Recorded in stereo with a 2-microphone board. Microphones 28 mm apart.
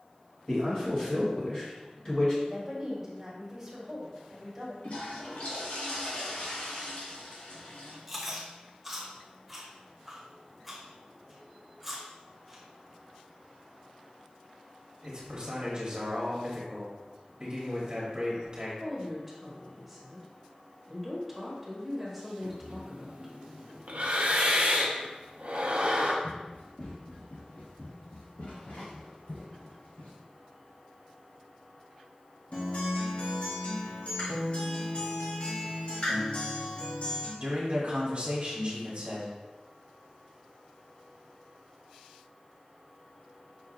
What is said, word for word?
The unfulfilled wish to which its personages are all mythical, beginning with that brave protector. Hold your tongue, he said, and don't talk till you have something to talk about. During their conversation, she had said,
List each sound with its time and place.
0.5 s a man speaking: 30° left (ahead or behind), 1.5 m
2.5 s a woman speaking: 5° right (ahead or behind), 1.5 m
4.8 s a toilet flushing: 70° left (ahead or behind), 1.7 m
8.1 s chewing: 5° right (ahead or behind), 0.9 m
15.0 s a man speaking: 40° right (ahead or behind), 1.5 m
18.8 s a woman speaking: centre (ahead or behind), 1.0 m
22.4 s breathing: 65° right (ahead or behind), 0.6 m
26.2 s running footsteps: 50° left (ahead or behind), 1.5 m; by 30.1 s 80° left, 4 m
32.5 s a guitar: 50° left (ahead or behind), 1.1 m
37.4 s a man speaking: 50° right (ahead or behind), 1.2 m